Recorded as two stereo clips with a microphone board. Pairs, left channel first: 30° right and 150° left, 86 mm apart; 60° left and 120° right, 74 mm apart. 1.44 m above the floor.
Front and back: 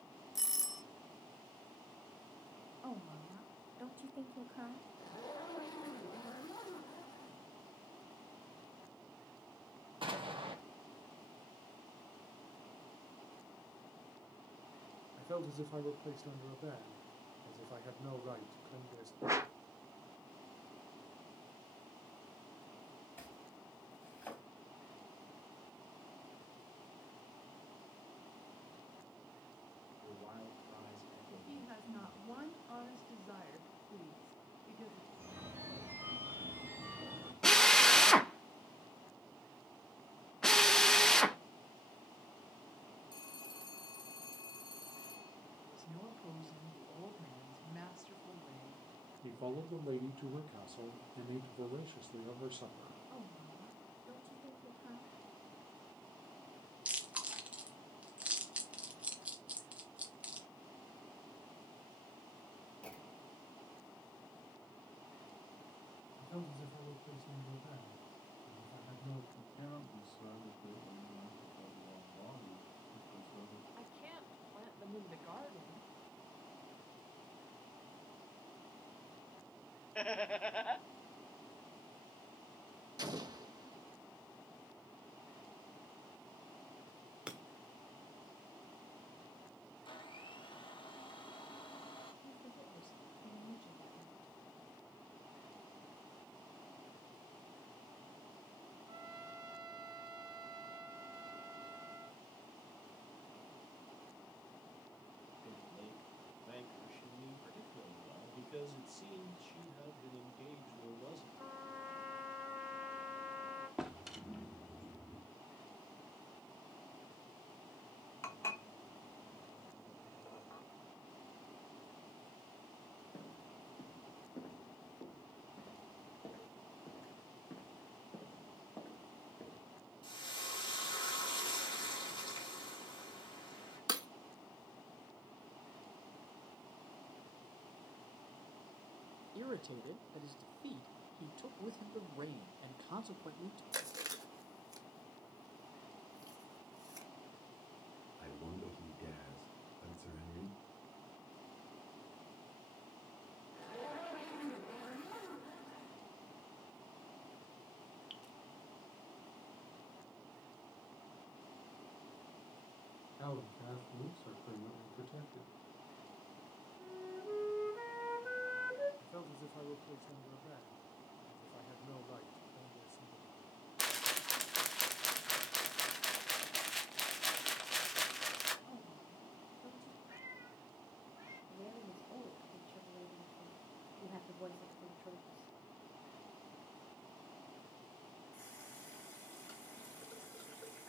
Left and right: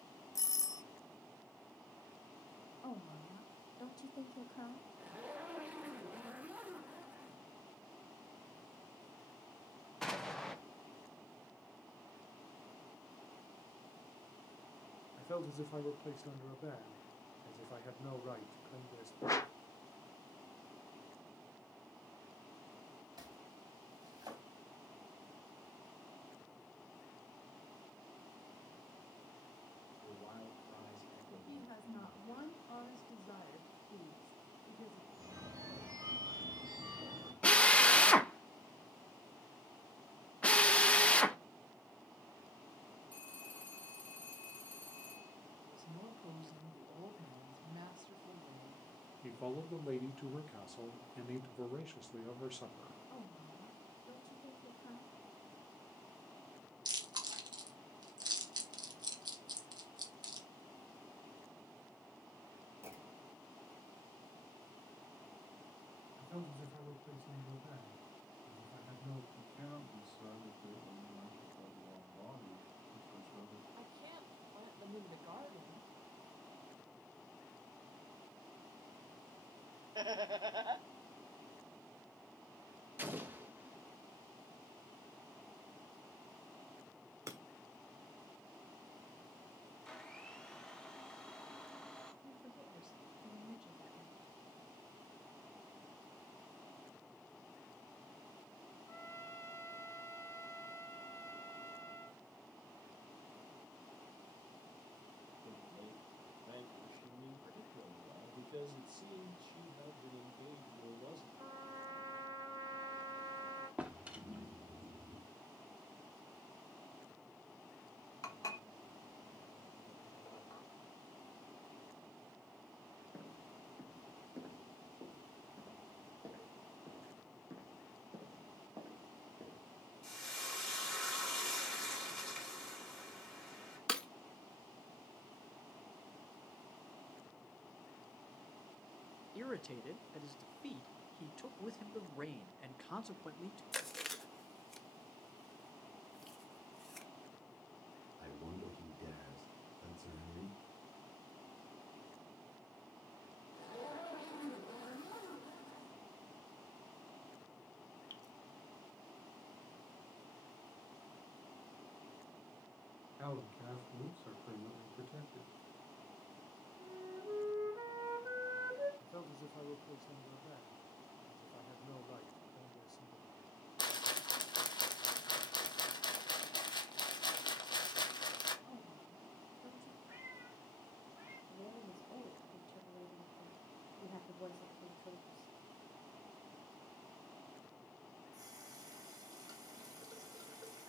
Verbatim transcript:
Oh, Maya, don't you think he'll come? I felt as if I were placed under a ban, as if I had no right to claim this. He has not one honest desire to please, because no opposing the old man's masterful way. He followed the lady to her castle and ate voraciously of her supper. Oh, Mama, don't you think he'll come? I felt as if I were placed under a ban, as if I had no... You can't decide if they want to fight along water, because of it. I can't plant them in the garden. Because it seemed she had been engaged or wasn't. Irritated at his defeat, he took with him the rain, and consequently... I wonder if he dares answer Henry. Cow and calf moose are permanently protected. I felt as if I were placed under a ban, as if I had no right to claim their sympathy. Oh, don't you? Mary is old, reiterating from you have the voice of Queen Tropus.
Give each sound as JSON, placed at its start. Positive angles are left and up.
{"t": 0.3, "sound": "a doorbell", "azimuth_deg": 70, "distance_m": 0.6}
{"t": 2.8, "sound": "a woman speaking", "azimuth_deg": 85, "distance_m": 0.8}
{"t": 5.0, "sound": "a zipper", "azimuth_deg": -55, "distance_m": 0.8}
{"t": 10.0, "sound": "an explosion", "azimuth_deg": 145, "distance_m": 1.1}
{"t": 15.2, "sound": "a man speaking", "azimuth_deg": 105, "distance_m": 1.0}
{"t": 19.2, "sound": "a whoosh", "azimuth_deg": 100, "distance_m": 0.7}
{"t": 23.2, "sound": "chopping", "azimuth_deg": -95, "distance_m": 4.0}
{"t": 30.0, "sound": "a man speaking", "azimuth_deg": 100, "distance_m": 2.0}
{"t": 31.5, "sound": "a woman speaking", "azimuth_deg": 75, "distance_m": 1.3}
{"t": 35.1, "sound": "a phone ringing", "azimuth_deg": -150, "distance_m": 2.0}
{"t": 37.4, "sound": "a drill", "azimuth_deg": 35, "distance_m": 0.6}
{"t": 43.1, "sound": "a phone ringing", "azimuth_deg": -10, "distance_m": 2.5}
{"t": 45.6, "sound": "a woman speaking", "azimuth_deg": -130, "distance_m": 1.3}
{"t": 49.2, "sound": "a man speaking", "azimuth_deg": 150, "distance_m": 1.1}
{"t": 53.1, "sound": "a woman speaking", "azimuth_deg": 85, "distance_m": 1.5}
{"t": 56.9, "sound": "chewing", "azimuth_deg": -135, "distance_m": 1.5}
{"t": 62.8, "sound": "a clunk", "azimuth_deg": -95, "distance_m": 0.9}
{"t": 66.2, "sound": "a man speaking", "azimuth_deg": -55, "distance_m": 3.5}
{"t": 69.3, "sound": "a man speaking", "azimuth_deg": -35, "distance_m": 3.5}
{"t": 73.8, "sound": "a woman speaking", "azimuth_deg": -135, "distance_m": 1.3}
{"t": 80.0, "sound": "laughter", "azimuth_deg": -105, "distance_m": 0.6}
{"t": 83.0, "sound": "an explosion", "azimuth_deg": 180, "distance_m": 1.0}
{"t": 87.3, "sound": "breaking glass", "azimuth_deg": -135, "distance_m": 1.4}
{"t": 89.8, "sound": "a blender", "azimuth_deg": -20, "distance_m": 1.1}
{"t": 92.2, "sound": "a woman speaking", "azimuth_deg": -40, "distance_m": 2.0}
{"t": 98.9, "sound": "a trumpet", "azimuth_deg": 110, "distance_m": 1.3}
{"t": 105.4, "sound": "a man speaking", "azimuth_deg": -120, "distance_m": 1.8}
{"t": 111.4, "sound": "a trumpet", "azimuth_deg": -135, "distance_m": 2.5}
{"t": 113.8, "sound": "a drawer", "azimuth_deg": -130, "distance_m": 0.9}
{"t": 118.2, "sound": "dishes clattering", "azimuth_deg": 25, "distance_m": 1.2}
{"t": 123.1, "sound": "footsteps", "azimuth_deg": -25, "distance_m": 3.0}
{"t": 130.0, "sound": "frying", "azimuth_deg": -25, "distance_m": 3.5}
{"t": 133.9, "sound": "breaking glass", "azimuth_deg": 135, "distance_m": 0.9}
{"t": 139.3, "sound": "a man speaking", "azimuth_deg": 140, "distance_m": 0.6}
{"t": 143.7, "sound": "chewing", "azimuth_deg": 145, "distance_m": 0.9}
{"t": 148.2, "sound": "a man speaking", "azimuth_deg": -95, "distance_m": 3.5}
{"t": 153.5, "sound": "a zipper", "azimuth_deg": 50, "distance_m": 1.5}
{"t": 158.1, "sound": "dripping", "azimuth_deg": -120, "distance_m": 0.6}
{"t": 163.2, "sound": "a man speaking", "azimuth_deg": -55, "distance_m": 1.1}
{"t": 166.8, "sound": "a flute", "azimuth_deg": -130, "distance_m": 2.5}
{"t": 169.0, "sound": "a man speaking", "azimuth_deg": 30, "distance_m": 0.9}
{"t": 173.8, "sound": "a rattle", "azimuth_deg": 60, "distance_m": 0.7}
{"t": 178.7, "sound": "a woman speaking", "azimuth_deg": -65, "distance_m": 3.0}
{"t": 180.1, "sound": "a cat meowing", "azimuth_deg": -165, "distance_m": 1.4}
{"t": 181.5, "sound": "a woman speaking", "azimuth_deg": 75, "distance_m": 1.8}
{"t": 188.3, "sound": "a running tap", "azimuth_deg": -90, "distance_m": 4.0}